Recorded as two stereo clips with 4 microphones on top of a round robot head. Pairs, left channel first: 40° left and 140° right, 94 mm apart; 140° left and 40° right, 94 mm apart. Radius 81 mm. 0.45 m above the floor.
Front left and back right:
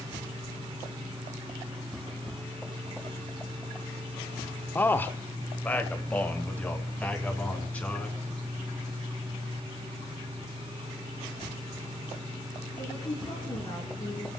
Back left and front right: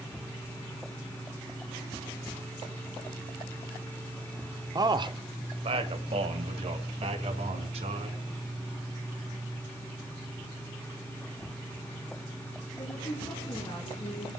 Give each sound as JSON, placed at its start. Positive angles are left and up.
{"t": 4.8, "sound": "a man speaking", "azimuth_deg": -15, "distance_m": 1.1}
{"t": 12.8, "sound": "a woman speaking", "azimuth_deg": 85, "distance_m": 6.5}